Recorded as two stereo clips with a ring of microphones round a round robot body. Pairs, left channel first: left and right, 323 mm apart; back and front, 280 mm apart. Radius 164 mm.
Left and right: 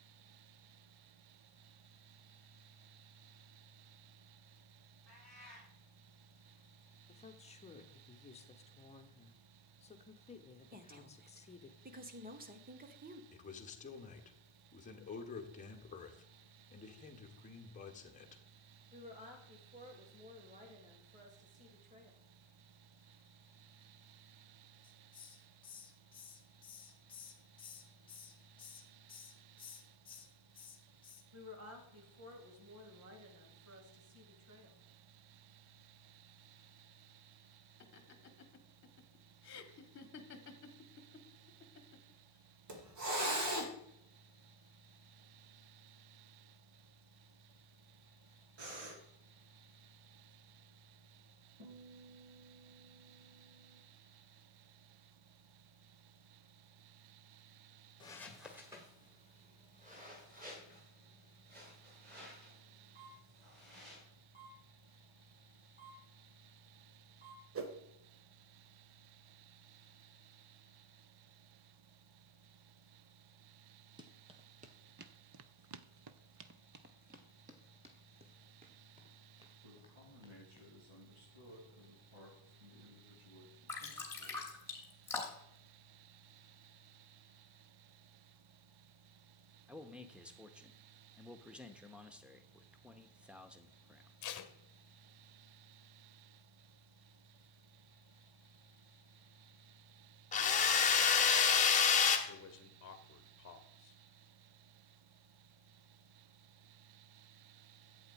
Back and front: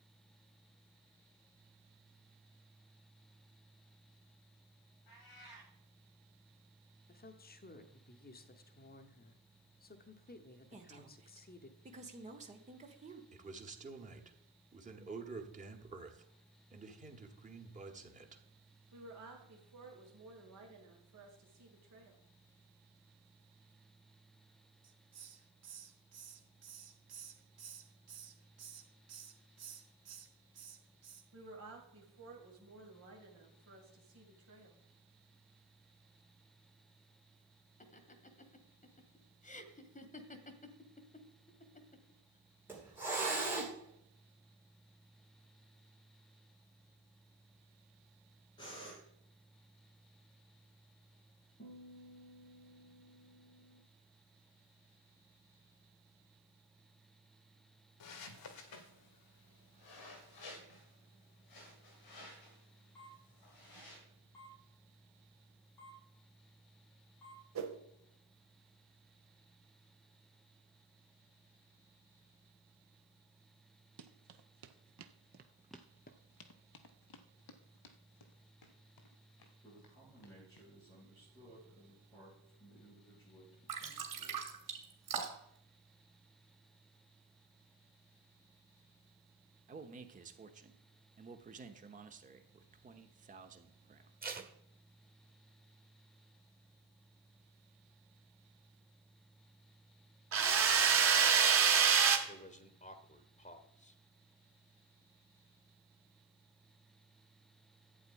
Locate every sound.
5.1 s a cat meowing: 155° right, 6.5 m
7.1 s a woman speaking: 150° left, 0.9 m
10.7 s a woman speaking: 50° right, 1.2 m
13.3 s a man speaking: 40° left, 1.5 m
18.9 s a woman speaking: 25° right, 2 m
24.8 s a hiss: 15° left, 1.5 m
31.3 s a woman speaking: 45° right, 2.5 m
37.8 s laughter: 125° left, 1.2 m
42.7 s a hiss: 80° right, 2 m
48.6 s breathing: 100° right, 2.5 m
51.6 s a guitar: 110° right, 6 m
58.0 s footsteps: 165° left, 1.1 m; by 64.0 s 150° right, 7.5 m
63.0 s a camera shutter: 155° right, 7 m
67.5 s a whoosh: 40° right, 1.0 m
74.0 s running footsteps: 10° right, 1.1 m; by 80.6 s 170° right, 3 m
79.6 s a man speaking: 100° right, 6 m
83.7 s dripping: 5° left, 3 m
89.7 s a man speaking: 5° right, 0.9 m
94.2 s tape being pulled: 60° left, 1.2 m
100.3 s a drill: 25° left, 1.6 m
102.3 s a man speaking: 125° left, 1.0 m